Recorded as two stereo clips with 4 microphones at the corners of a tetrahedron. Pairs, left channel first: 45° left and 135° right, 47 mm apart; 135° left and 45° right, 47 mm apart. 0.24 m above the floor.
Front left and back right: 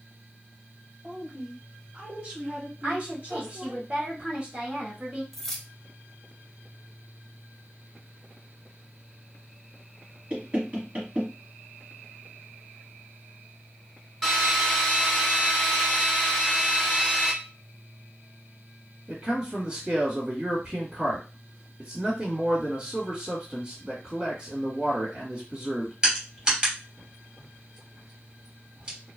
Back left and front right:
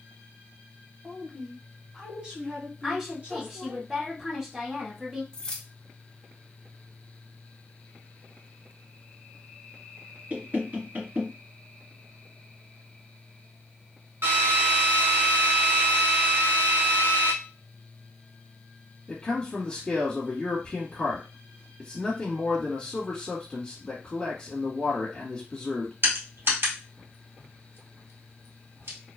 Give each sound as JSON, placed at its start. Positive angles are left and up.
{"t": 1.0, "sound": "a woman speaking", "azimuth_deg": 150, "distance_m": 1.0}
{"t": 2.8, "sound": "a woman speaking", "azimuth_deg": -125, "distance_m": 1.3}
{"t": 5.3, "sound": "keys jangling", "azimuth_deg": 120, "distance_m": 0.6}
{"t": 10.3, "sound": "knocking", "azimuth_deg": -85, "distance_m": 1.6}
{"t": 14.2, "sound": "a drill", "azimuth_deg": -50, "distance_m": 1.3}
{"t": 19.1, "sound": "a man speaking", "azimuth_deg": 175, "distance_m": 1.6}
{"t": 26.0, "sound": "crushing", "azimuth_deg": -65, "distance_m": 1.8}